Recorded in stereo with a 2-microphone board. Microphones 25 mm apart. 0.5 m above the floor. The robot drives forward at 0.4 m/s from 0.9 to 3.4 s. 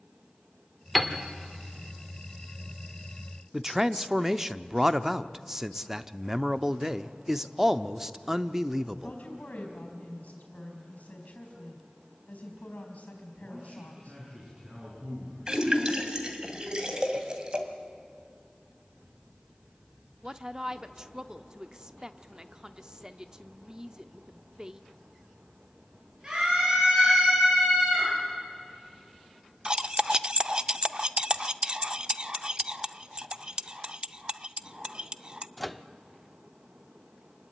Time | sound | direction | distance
0.9 | a piano | 5° right (ahead or behind) | 1.7 m
3.5 | a man speaking | 15° right (ahead or behind) | 0.7 m
9.0 | a woman speaking | 70° left (ahead or behind) | 4.5 m
13.4 | a man speaking | 35° right (ahead or behind) | 5 m
15.5 | a splash | 30° right (ahead or behind) | 2 m
20.2 | a woman speaking | 25° right (ahead or behind) | 0.7 m
26.2 | a scream | 35° right (ahead or behind) | 9 m
29.6 | cutlery clinking | 35° right (ahead or behind) | 0.6 m
35.6 | a microwave | centre (ahead or behind) | 0.7 m